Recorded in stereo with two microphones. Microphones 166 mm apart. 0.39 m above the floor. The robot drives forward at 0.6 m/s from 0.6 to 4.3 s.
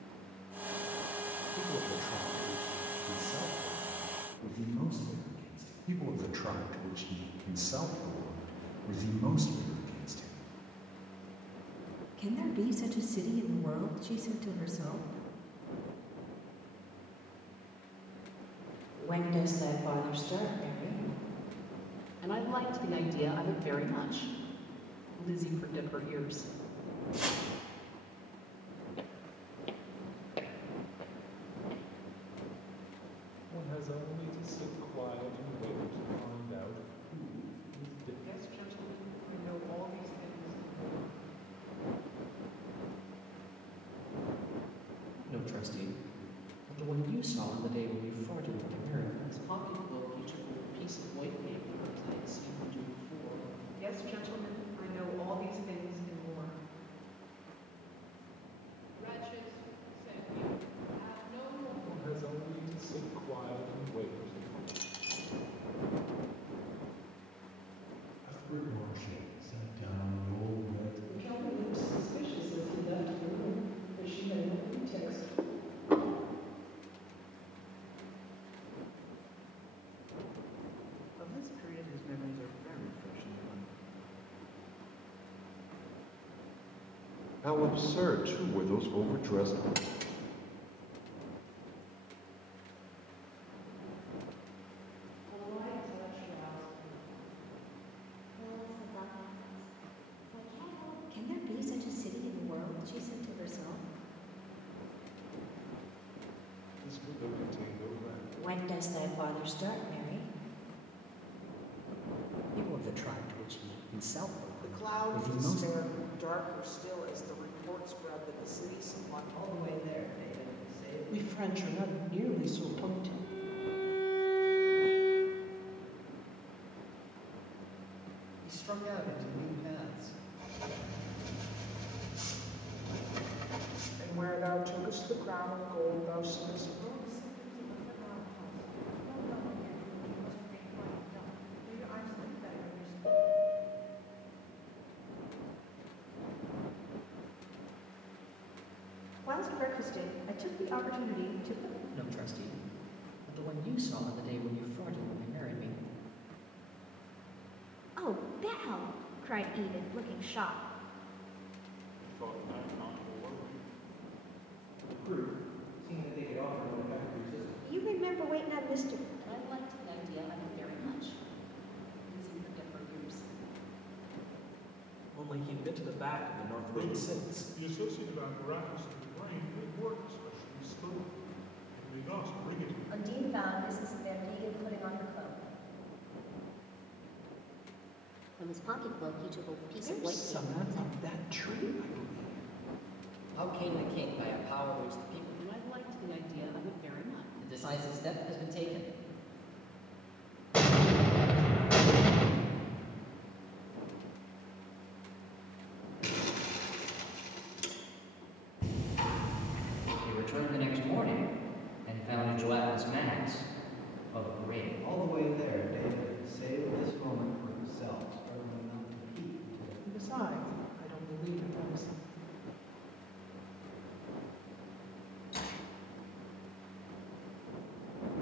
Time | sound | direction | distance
1.6 | a man speaking | 20° left (ahead or behind) | 0.9 m
5.9 | a man speaking | 25° right (ahead or behind) | 1.6 m
12.2 | a woman speaking | 10° right (ahead or behind) | 1.7 m
19.0 | a woman speaking | 35° left (ahead or behind) | 1.6 m
22.2 | a woman speaking | 15° left (ahead or behind) | 1.3 m
27.1 | a whoosh | 5° right (ahead or behind) | 1.4 m
29.0 | footsteps | 40° left (ahead or behind) | 0.5 m
33.5 | a man speaking | 45° left (ahead or behind) | 1.4 m
38.2 | a woman speaking | 30° left (ahead or behind) | 3 m
45.2 | a man speaking | 45° right (ahead or behind) | 2.0 m
49.1 | a woman speaking | 50° left (ahead or behind) | 2.5 m
53.8 | a woman speaking | 15° right (ahead or behind) | 3.5 m
59.0 | a woman speaking | 50° left (ahead or behind) | 4 m
61.8 | a man speaking | 30° left (ahead or behind) | 0.9 m
64.7 | a clink | 35° left (ahead or behind) | 0.5 m
68.2 | a man speaking | 55° left (ahead or behind) | 3 m
71.1 | a woman speaking | 45° left (ahead or behind) | 2 m
75.4 | dishes clattering | 10° right (ahead or behind) | 0.7 m
81.2 | a man speaking | 10° left (ahead or behind) | 0.8 m
87.4 | a man speaking | 10° left (ahead or behind) | 0.8 m
89.8 | crumpling | 70° right (ahead or behind) | 0.8 m
95.3 | a woman speaking | 45° left (ahead or behind) | 3.5 m
98.4 | a woman speaking | 35° left (ahead or behind) | 1.5 m
101.1 | a woman speaking | 40° right (ahead or behind) | 2 m
106.8 | a man speaking | 40° left (ahead or behind) | 1.9 m
108.3 | a woman speaking | 40° left (ahead or behind) | 1.1 m
112.6 | a man speaking | 40° right (ahead or behind) | 1.1 m
114.6 | a woman speaking | 30° left (ahead or behind) | 1.2 m
119.3 | a man speaking | 65° left (ahead or behind) | 2.5 m
121.1 | a woman speaking | 20° right (ahead or behind) | 1.8 m
123.2 | a violin | 30° left (ahead or behind) | 0.8 m
128.4 | a man speaking | 25° right (ahead or behind) | 2 m
130.4 | writing | 30° right (ahead or behind) | 1.6 m
134.0 | a woman speaking | 20° right (ahead or behind) | 1.4 m
136.8 | a woman speaking | 5° right (ahead or behind) | 3 m
143.0 | a piano | 45° left (ahead or behind) | 3 m
149.3 | a woman speaking | 25° left (ahead or behind) | 2.5 m
151.8 | a man speaking | 50° right (ahead or behind) | 1.8 m
158.0 | a woman speaking | 10° right (ahead or behind) | 0.8 m
162.0 | a man speaking | 25° right (ahead or behind) | 1.5 m
164.9 | a man speaking | 70° left (ahead or behind) | 3.5 m
167.6 | a woman speaking | 35° right (ahead or behind) | 1.0 m
169.2 | a woman speaking | 25° right (ahead or behind) | 1.9 m
175.1 | a man speaking | 5° left (ahead or behind) | 1.1 m
176.7 | a man speaking | 35° left (ahead or behind) | 1.7 m
182.9 | a woman speaking | 30° right (ahead or behind) | 3 m
188.4 | a woman speaking | 5° right (ahead or behind) | 1.1 m
189.8 | a woman speaking | 5° right (ahead or behind) | 1.3 m
193.3 | a man speaking | 55° left (ahead or behind) | 2.0 m
195.4 | a woman speaking | 45° right (ahead or behind) | 1.4 m
197.4 | a man speaking | 5° right (ahead or behind) | 1.7 m
200.5 | an explosion | 10° left (ahead or behind) | 1.0 m
206.0 | crumpling | 80° left | 1.0 m
208.6 | ticking | 60° left (ahead or behind) | 3.5 m
210.0 | a man speaking | 45° left (ahead or behind) | 3.5 m
214.8 | a man speaking | 45° left (ahead or behind) | 3.5 m
219.8 | a woman speaking | 30° right (ahead or behind) | 1.4 m
225.3 | a gunshot | 70° left (ahead or behind) | 0.5 m